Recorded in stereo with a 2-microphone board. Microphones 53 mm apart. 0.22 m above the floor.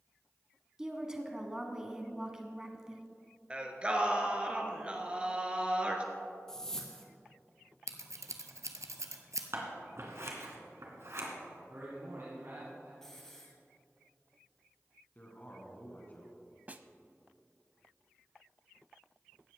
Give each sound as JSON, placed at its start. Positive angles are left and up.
{"t": 0.8, "sound": "a woman speaking", "side_deg": -15, "distance_m": 1.6}
{"t": 3.5, "sound": "singing", "side_deg": -25, "distance_m": 1.3}
{"t": 6.5, "sound": "a whoosh", "side_deg": 10, "distance_m": 1.5}
{"t": 7.9, "sound": "scissors", "side_deg": -80, "distance_m": 1.1}
{"t": 9.5, "sound": "scissors", "side_deg": -60, "distance_m": 2.0}
{"t": 11.7, "sound": "a man speaking", "side_deg": -55, "distance_m": 2.5}
{"t": 13.0, "sound": "a hiss", "side_deg": 10, "distance_m": 3.0}
{"t": 15.2, "sound": "a man speaking", "side_deg": 35, "distance_m": 2.5}
{"t": 16.7, "sound": "a snare drum", "side_deg": -30, "distance_m": 0.5}